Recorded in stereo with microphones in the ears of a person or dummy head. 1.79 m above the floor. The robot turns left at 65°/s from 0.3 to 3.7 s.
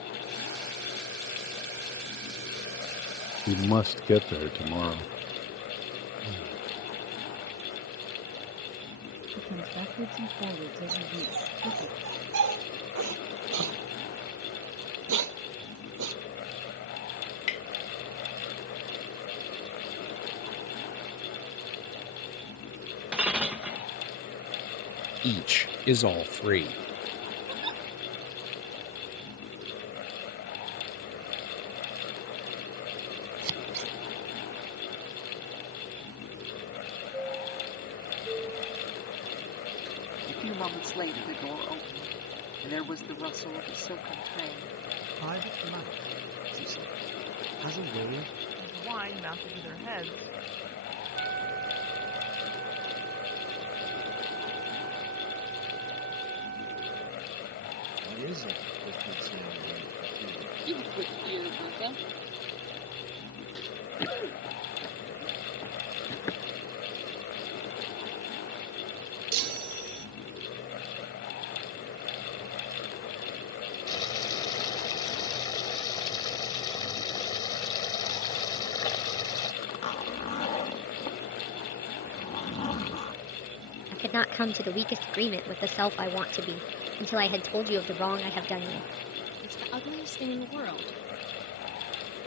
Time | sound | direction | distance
3.5 | a man speaking | 30° left (ahead or behind) | ?
6.2 | breathing | 50° right (ahead or behind) | ?
9.4 | a woman speaking | 30° right (ahead or behind) | ?
10.9 | a dog barking | 75° right (ahead or behind) | ?
17.5 | tapping | 40° left (ahead or behind) | ?
23.1 | breaking glass | centre (ahead or behind) | ?
25.2 | a man speaking | 40° left (ahead or behind) | ?
27.5 | a giggle | 30° right (ahead or behind) | ?
33.4 | scissors | 50° right (ahead or behind) | ?
37.1 | a chime | 5° left (ahead or behind) | ?
40.3 | a woman speaking | 30° left (ahead or behind) | ?
45.0 | a man speaking | 60° right (ahead or behind) | ?
48.6 | a woman speaking | 5° right (ahead or behind) | ?
51.0 | a trumpet | 45° right (ahead or behind) | ?
58.0 | a man speaking | 50° right (ahead or behind) | ?
60.7 | a woman speaking | 30° right (ahead or behind) | ?
63.5 | running footsteps | 5° left (ahead or behind) | ?
69.3 | a chime | 55° right (ahead or behind) | ?
73.9 | boiling | 20° left (ahead or behind) | ?
79.6 | a zipper | 40° left (ahead or behind) | ?
83.9 | a woman speaking | 10° left (ahead or behind) | ?
89.4 | a woman speaking | 60° left (ahead or behind) | ?